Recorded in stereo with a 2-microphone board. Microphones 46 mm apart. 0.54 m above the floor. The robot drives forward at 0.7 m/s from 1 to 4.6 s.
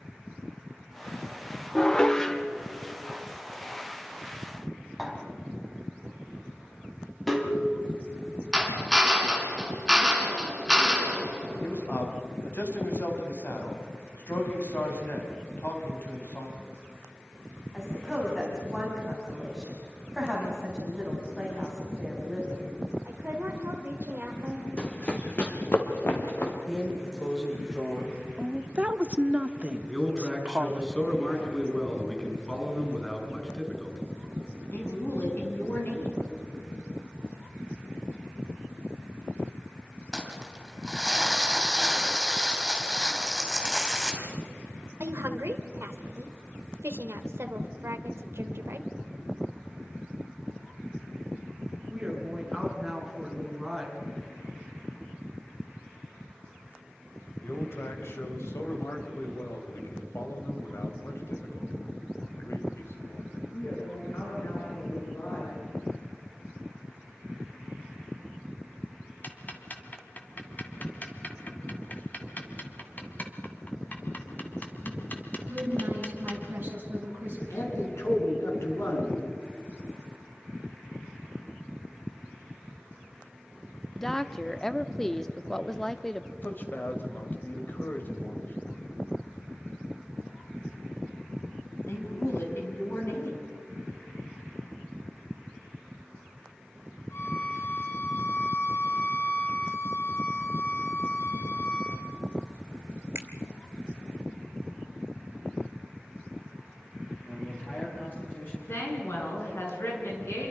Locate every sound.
1.8 s dishes clattering: 20° left (ahead or behind), 0.7 m; by 7.5 s 5° left (ahead or behind), 2.5 m
8.5 s a drill: centre (ahead or behind), 4 m
11.6 s a man speaking: 50° left (ahead or behind), 4 m
17.7 s a woman speaking: centre (ahead or behind), 4.5 m
23.1 s a woman speaking: 40° right (ahead or behind), 2 m
24.8 s running footsteps: 25° left (ahead or behind), 2 m; by 26.5 s 55° left (ahead or behind), 3.5 m
26.7 s a drawer: centre (ahead or behind), 3.5 m
28.4 s a woman speaking: 30° right (ahead or behind), 1.0 m
29.9 s a man speaking: 10° left (ahead or behind), 6.5 m
34.7 s a man speaking: 40° left (ahead or behind), 6 m
40.1 s crumpling: 15° right (ahead or behind), 3.5 m
45.0 s a woman speaking: 65° right (ahead or behind), 1.5 m
51.9 s a woman speaking: centre (ahead or behind), 5.5 m
57.4 s a man speaking: 70° left (ahead or behind), 3.5 m
63.5 s a woman speaking: 80° left, 7.5 m
69.2 s ticking: 40° left (ahead or behind), 2 m
75.5 s a woman speaking: 40° right (ahead or behind), 5.5 m
77.5 s a man speaking: 75° left (ahead or behind), 6 m
84.0 s a woman speaking: 10° left (ahead or behind), 0.6 m
86.4 s a man speaking: 45° left (ahead or behind), 2.5 m
91.9 s a man speaking: 70° left (ahead or behind), 5 m
97.1 s a violin: 70° left (ahead or behind), 5.5 m
103.2 s a finger snap: 65° right (ahead or behind), 2.5 m
107.2 s a man speaking: 45° left (ahead or behind), 4 m
108.7 s a woman speaking: 65° left (ahead or behind), 6.5 m